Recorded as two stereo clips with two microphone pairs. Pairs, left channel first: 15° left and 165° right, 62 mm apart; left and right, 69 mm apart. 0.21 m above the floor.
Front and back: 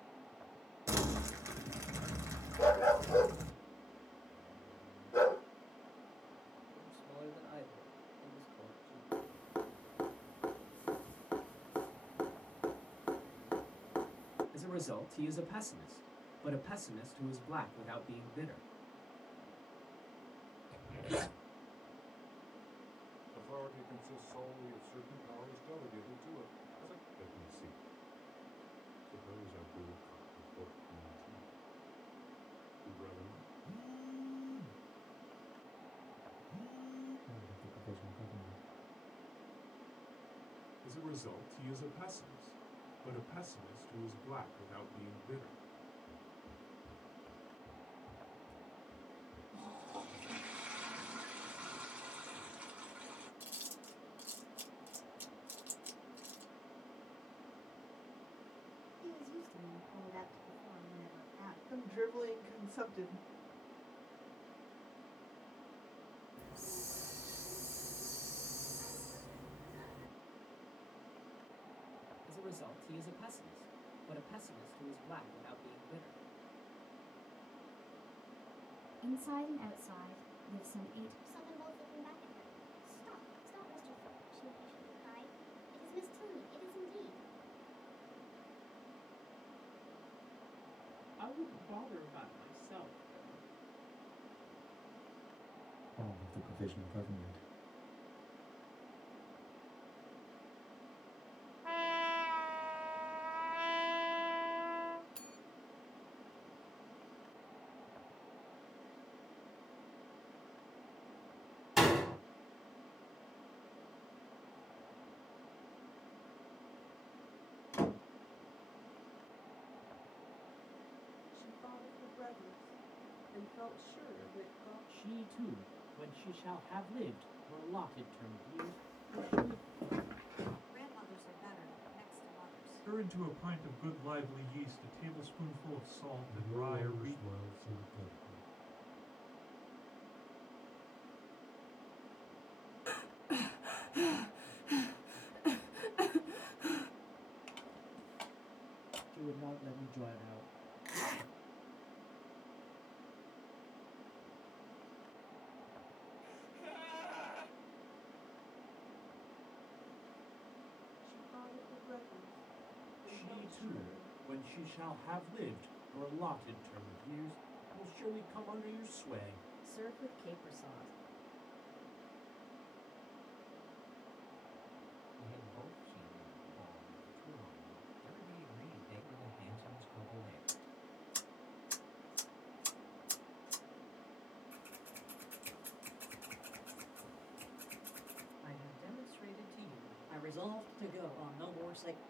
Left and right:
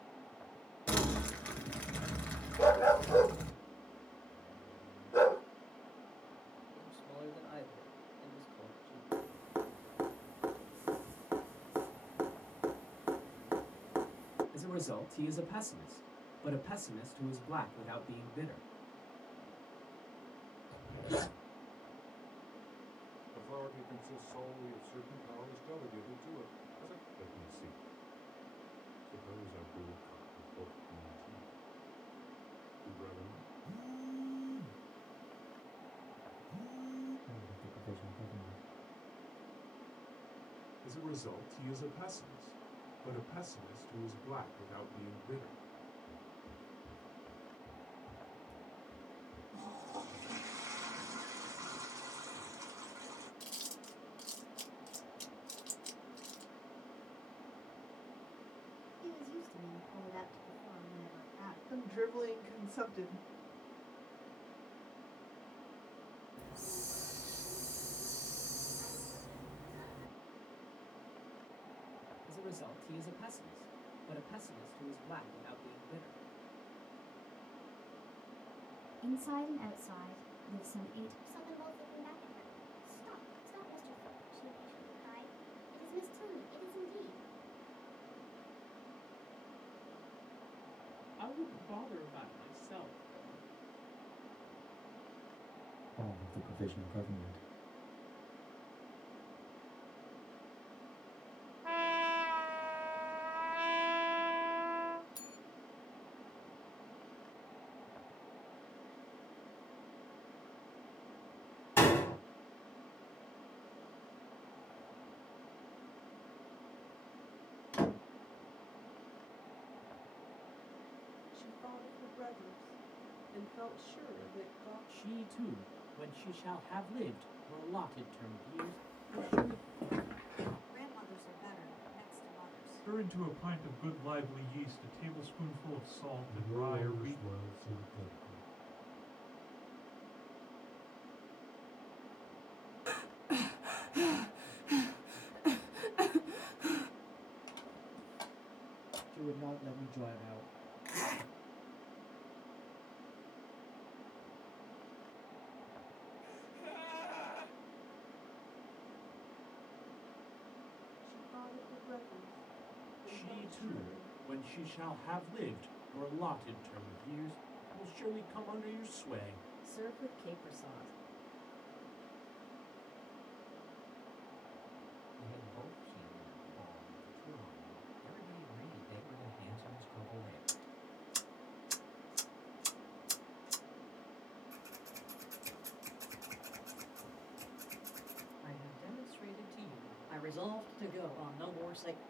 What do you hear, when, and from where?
0.9 s crumpling: 165° left, 1.1 m
2.6 s a dog barking: 45° left, 1.3 m
6.7 s a man speaking: 175° right, 2.0 m
9.1 s dripping: 40° right, 0.7 m
14.5 s a man speaking: 95° left, 1.8 m
20.7 s a zipper: 115° left, 0.8 m
23.3 s a man speaking: 135° right, 1.4 m
27.2 s a man speaking: 110° right, 1.9 m
33.6 s a phone buzzing: 55° right, 0.7 m
37.3 s a man speaking: 100° right, 1.3 m
40.8 s a man speaking: 70° left, 1.6 m
46.1 s footsteps: 160° right, 1.5 m; by 49.4 s 85° left, 1.1 m
49.5 s a toilet flushing: 100° right, 0.9 m
53.4 s chewing: 170° left, 1.4 m
59.0 s a woman speaking: 160° right, 2 m
61.7 s a woman speaking: 155° left, 1.4 m
66.4 s a hiss: 130° right, 1.6 m
72.3 s a man speaking: 40° left, 1.7 m
79.0 s a woman speaking: 125° right, 2 m
81.2 s a woman speaking: 105° right, 1.3 m
91.2 s a woman speaking: 155° right, 1.1 m
96.0 s a man speaking: 70° left, 1.2 m
101.6 s a trumpet: 120° right, 0.5 m
105.2 s a bell: 95° left, 0.5 m
111.8 s a door slam: 115° left, 1.1 m
117.7 s a door slam: 30° left, 1.2 m
121.3 s a woman speaking: 10° left, 1.7 m
124.9 s a man speaking: 175° right, 1.0 m
128.6 s footsteps: 150° right, 0.6 m; by 130.6 s 145° right, 1.6 m
130.7 s a woman speaking: 55° left, 1.7 m
132.8 s a man speaking: 145° right, 2 m
136.3 s a man speaking: 140° right, 2 m
142.9 s breathing: 35° right, 0.6 m
147.5 s crushing: 90° left, 1.0 m
149.1 s a man speaking: 170° right, 1.4 m
150.8 s a zipper: 110° left, 1.7 m
156.2 s a gasp: 115° left, 1.2 m
161.0 s a woman speaking: 130° right, 1.7 m
163.1 s a man speaking: straight behind, 2.0 m
169.6 s a woman speaking: 45° right, 1.6 m
175.2 s a man speaking: 135° right, 2 m
180.5 s ticking: 5° right, 1.8 m
184.5 s scissors: 115° right, 0.5 m
188.4 s a man speaking: 155° right, 1.6 m
190.1 s a man speaking: 145° right, 1.3 m